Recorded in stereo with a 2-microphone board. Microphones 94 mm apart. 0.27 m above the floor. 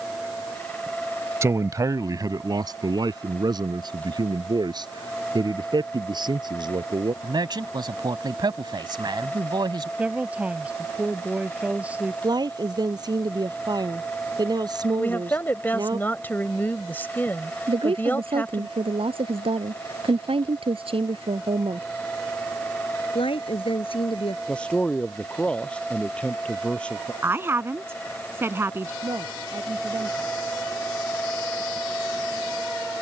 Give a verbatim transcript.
So entirely had it lost the life and resonance of the human voice that it affected the senses like a what? The merchant was a portly, purple-faced man who bore his... Several times the poor boy fell asleep. Life is then seen to be a fire that now smolders. We have found it best now... not to remove the skin. The grief of the Sultan for the loss of his daughter confined him to his chamber for a whole month. Life is then seen to be a... The story of the cross, an attempt to versify... I haven't, said Happy. No, I can prevent it.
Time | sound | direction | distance
1.4 | a man speaking | 30° right (ahead or behind) | ?
7.2 | a man speaking | 55° right (ahead or behind) | ?
10.0 | a woman speaking | 15° right (ahead or behind) | ?
12.2 | a woman speaking | 45° right (ahead or behind) | ?
15.0 | a woman speaking | 20° left (ahead or behind) | ?
17.7 | a woman speaking | 75° right (ahead or behind) | ?
23.1 | a woman speaking | 75° left (ahead or behind) | ?
24.5 | a man speaking | 10° left (ahead or behind) | ?
27.2 | a woman speaking | 25° right (ahead or behind) | ?
29.0 | a woman speaking | 55° right (ahead or behind) | ?